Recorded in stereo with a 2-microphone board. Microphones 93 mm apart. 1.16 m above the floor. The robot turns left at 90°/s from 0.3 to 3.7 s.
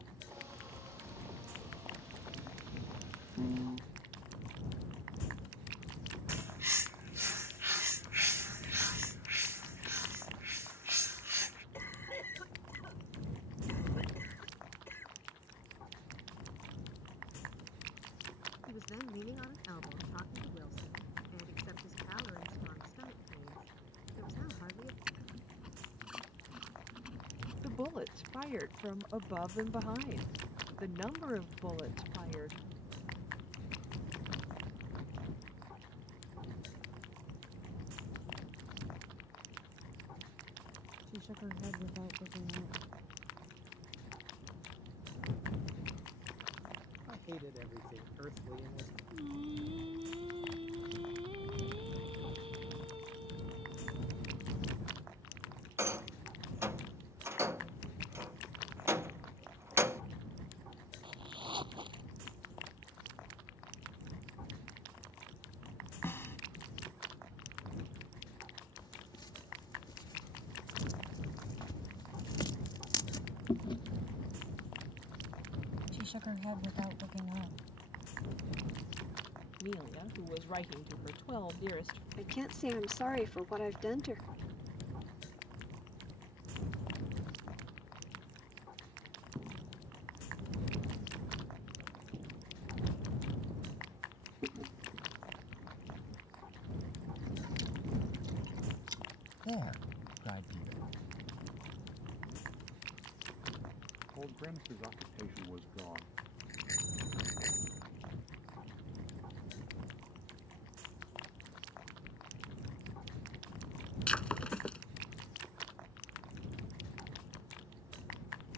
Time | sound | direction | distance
3.4 | a piano | 50° right (ahead or behind) | ?
6.3 | a bird | 25° right (ahead or behind) | ?
11.7 | a cough | 25° left (ahead or behind) | ?
18.7 | a woman speaking | 35° left (ahead or behind) | ?
25.1 | a squeak | 10° right (ahead or behind) | ?
27.6 | a woman speaking | 10° right (ahead or behind) | ?
41.1 | a woman speaking | 40° right (ahead or behind) | ?
47.1 | a man speaking | 35° right (ahead or behind) | ?
49.1 | singing | 85° right | ?
55.8 | a rattle | 25° right (ahead or behind) | ?
61.0 | a zipper | 60° right (ahead or behind) | ?
66.0 | a snare drum | 25° left (ahead or behind) | ?
68.8 | tearing paper | 50° left (ahead or behind) | ?
73.5 | chewing | 55° left (ahead or behind) | ?
75.9 | a woman speaking | 70° right (ahead or behind) | ?
79.6 | a woman speaking | 65° left (ahead or behind) | ?
82.2 | a woman speaking | 5° left (ahead or behind) | ?
89.3 | footsteps | 35° right (ahead or behind) | ?
94.4 | chewing | 45° right (ahead or behind) | ?
99.5 | a man speaking | 65° left (ahead or behind) | ?
104.2 | a man speaking | 15° right (ahead or behind) | ?
106.5 | a bicycle bell | 35° left (ahead or behind) | ?
114.1 | breaking glass | 10° left (ahead or behind) | ?